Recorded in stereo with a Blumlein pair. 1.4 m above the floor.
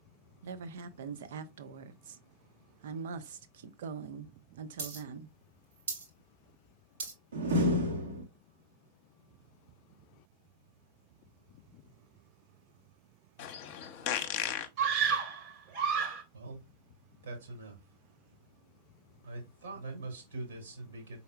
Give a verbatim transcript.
Whatever happens afterwards, I must keep going until then. Well, that's enough. I thought I must do this and make it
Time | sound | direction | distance
0.4 | a woman speaking | 60° right | 0.7 m
4.8 | a dropped coin | 70° right | 2.5 m
7.3 | a door slam | 65° right | 1.4 m
13.4 | a bird | 45° left | 0.9 m
14.8 | a scream | 40° right | 1.4 m
16.3 | a man speaking | 65° right | 2 m